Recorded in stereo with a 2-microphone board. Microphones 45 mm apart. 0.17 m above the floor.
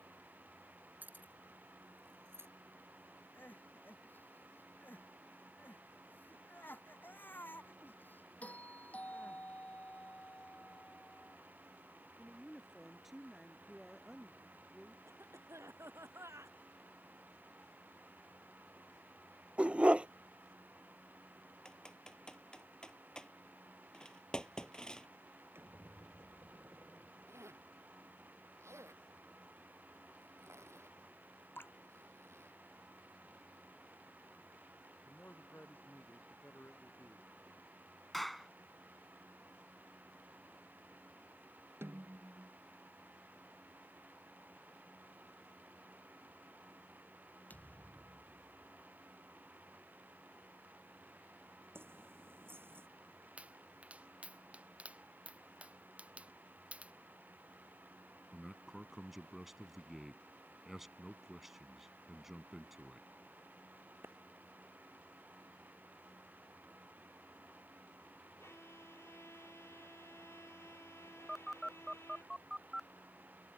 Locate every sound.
1.0 s keys jangling: 40° right (ahead or behind); by 2.5 s 60° right (ahead or behind)
3.3 s crying: 45° left (ahead or behind)
8.4 s a doorbell: 35° left (ahead or behind)
12.2 s a woman speaking: 5° right (ahead or behind)
15.1 s a cough: 85° right
19.6 s a dog barking: 25° right (ahead or behind)
21.6 s typing on a keyboard: 15° left (ahead or behind)
25.6 s a squeak: 60° right (ahead or behind)
27.3 s a zipper: 80° right
31.6 s dripping: 50° left (ahead or behind)
35.1 s a man speaking: 40° left (ahead or behind)
38.1 s a clap: centre (ahead or behind)
41.8 s a snare drum: 65° right (ahead or behind)
47.5 s a thud: 40° left (ahead or behind)
51.8 s keys jangling: 55° right (ahead or behind)
53.4 s a pop: 30° right (ahead or behind)
58.3 s a man speaking: 5° right (ahead or behind)
64.0 s a clap: 55° right (ahead or behind)
68.4 s a violin: 70° left (ahead or behind)
71.3 s a phone buzzing: centre (ahead or behind)